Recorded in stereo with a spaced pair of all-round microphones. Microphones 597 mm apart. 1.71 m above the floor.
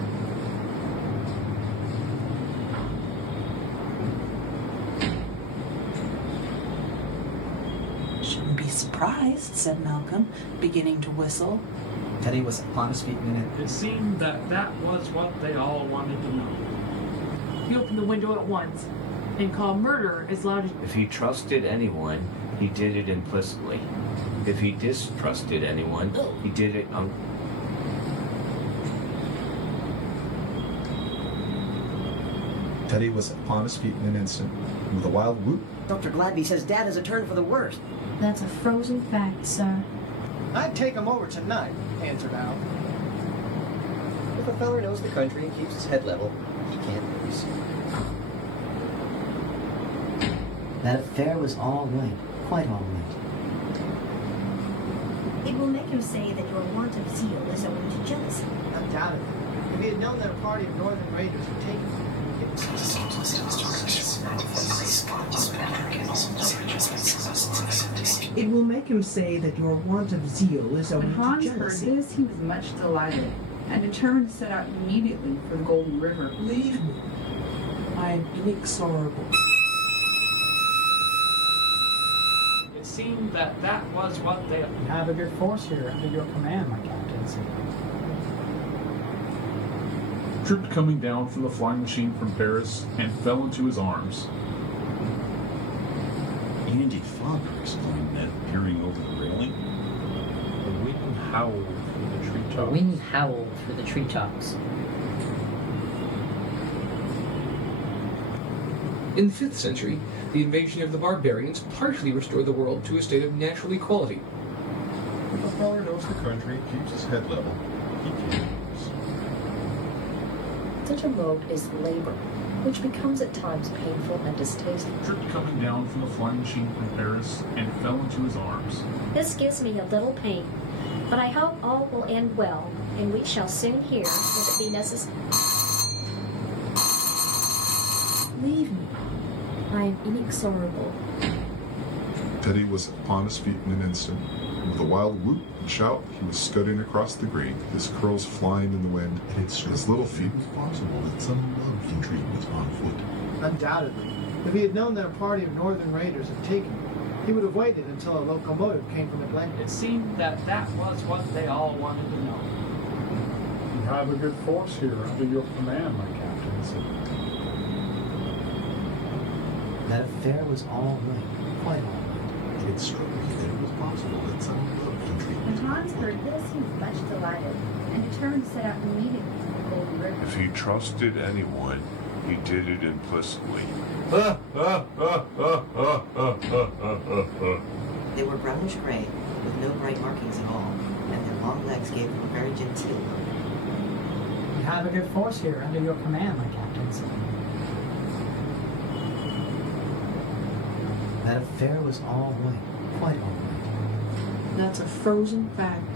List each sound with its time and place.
8.2 s a woman speaking: 45° right (ahead or behind), 0.7 m
12.2 s a man speaking: 10° right (ahead or behind), 1.2 m
13.6 s a man speaking: 25° right (ahead or behind), 0.6 m
17.7 s a woman speaking: 35° left (ahead or behind), 0.7 m
20.8 s a man speaking: 35° right (ahead or behind), 0.8 m
26.1 s a man speaking: 45° right (ahead or behind), 0.9 m
32.9 s a man speaking: 45° right (ahead or behind), 0.9 m
35.9 s a man speaking: 30° right (ahead or behind), 0.6 m
38.2 s a woman speaking: 25° left (ahead or behind), 1.4 m
40.5 s a man speaking: 55° right (ahead or behind), 0.6 m
44.4 s a man speaking: 70° right (ahead or behind), 0.8 m
50.8 s a man speaking: centre (ahead or behind), 1.3 m
55.5 s a woman speaking: 35° left (ahead or behind), 1.0 m
58.7 s a man speaking: 30° right (ahead or behind), 1.2 m
62.6 s whispering: 40° left (ahead or behind), 1.1 m
68.4 s a woman speaking: 20° right (ahead or behind), 0.6 m
71.0 s a woman speaking: 40° left (ahead or behind), 1.2 m
76.4 s a woman speaking: 40° right (ahead or behind), 1.4 m
79.3 s a violin: 35° right (ahead or behind), 1.3 m
82.7 s a man speaking: 30° left (ahead or behind), 0.8 m
84.8 s a man speaking: 40° right (ahead or behind), 1.4 m
90.5 s a man speaking: 5° left (ahead or behind), 0.7 m
96.7 s a man speaking: 35° left (ahead or behind), 0.6 m
100.6 s a man speaking: 60° right (ahead or behind), 1.0 m
102.6 s a man speaking: 15° right (ahead or behind), 0.5 m
109.2 s a man speaking: 50° right (ahead or behind), 1.3 m
115.3 s a man speaking: 20° left (ahead or behind), 1.4 m
120.9 s a woman speaking: 85° right, 0.8 m
125.0 s a man speaking: 35° left (ahead or behind), 1.0 m
129.2 s a woman speaking: 20° right (ahead or behind), 0.7 m
134.0 s a doorbell: 70° left (ahead or behind), 0.8 m
138.3 s a woman speaking: 20° right (ahead or behind), 0.6 m
142.4 s a man speaking: 35° left (ahead or behind), 0.6 m
149.3 s a man speaking: 20° right (ahead or behind), 1.2 m
153.4 s a man speaking: 30° left (ahead or behind), 0.7 m
159.6 s a man speaking: 35° right (ahead or behind), 1.0 m
163.7 s a man speaking: 85° left, 0.8 m
169.9 s a man speaking: 40° right (ahead or behind), 0.8 m
172.6 s a man speaking: 35° right (ahead or behind), 1.2 m
175.4 s a woman speaking: 55° right (ahead or behind), 1.1 m
180.2 s a man speaking: 55° left (ahead or behind), 0.6 m
184.1 s laughter: 50° right (ahead or behind), 1.2 m
188.2 s a man speaking: 40° left (ahead or behind), 0.7 m
194.5 s a man speaking: 30° left (ahead or behind), 1.4 m
201.2 s a man speaking: 45° left (ahead or behind), 0.8 m
204.6 s a woman speaking: 20° right (ahead or behind), 1.0 m